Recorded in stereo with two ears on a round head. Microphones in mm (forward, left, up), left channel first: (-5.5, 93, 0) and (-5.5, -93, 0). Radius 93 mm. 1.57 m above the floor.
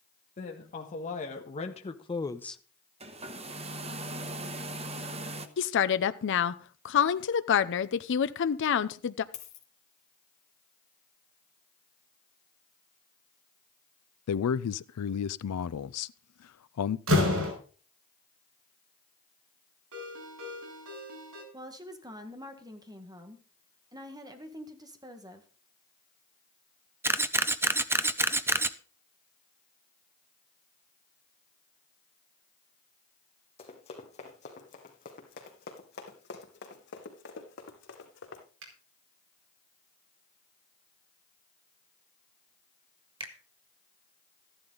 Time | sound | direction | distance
0.4 | a woman speaking | 40° left (ahead or behind) | 2.5 m
3.0 | a hair dryer | 30° right (ahead or behind) | 1.0 m
5.6 | a woman speaking | 65° left (ahead or behind) | 0.7 m
9.3 | a dropped coin | 35° left (ahead or behind) | 2 m
14.3 | a man speaking | 85° left | 0.5 m
17.1 | a door slam | 70° right (ahead or behind) | 6 m
19.9 | a ringtone | 80° right | 7.5 m
21.5 | a woman speaking | 20° right (ahead or behind) | 1.7 m
27.0 | a camera shutter | 10° right (ahead or behind) | 0.5 m
33.6 | running footsteps | 30° left (ahead or behind) | 3.5 m
38.6 | a finger snap | 70° right (ahead or behind) | 4.5 m
43.2 | a finger snap | 25° right (ahead or behind) | 1.6 m